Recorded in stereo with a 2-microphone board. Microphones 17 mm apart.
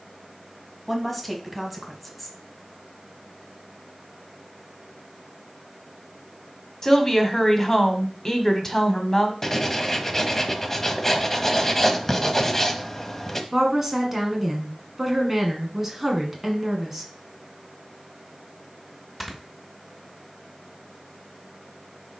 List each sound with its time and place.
0.9 s a woman speaking: 5° right (ahead or behind), 1.4 m
6.8 s a woman speaking: 20° left (ahead or behind), 1.3 m
9.4 s writing: 15° left (ahead or behind), 0.8 m
13.5 s a woman speaking: 20° right (ahead or behind), 1.8 m
19.2 s snoring: 5° right (ahead or behind), 1.7 m